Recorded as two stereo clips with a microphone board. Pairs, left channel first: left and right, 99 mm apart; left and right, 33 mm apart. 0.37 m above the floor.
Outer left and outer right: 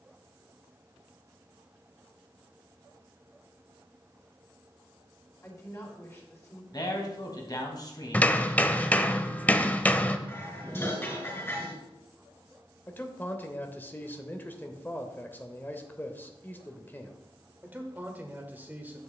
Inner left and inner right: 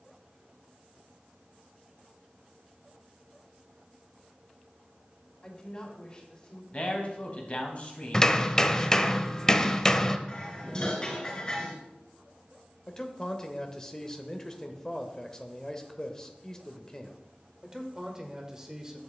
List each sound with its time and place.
5.4 s a woman speaking: 30° left (ahead or behind), 3.5 m
6.7 s a man speaking: 40° left (ahead or behind), 2 m
8.1 s hammering: 15° left (ahead or behind), 0.5 m
10.3 s dishes clattering: 25° left (ahead or behind), 3.5 m
12.9 s a man speaking: 20° left (ahead or behind), 1.0 m
17.6 s a man speaking: 20° right (ahead or behind), 1.3 m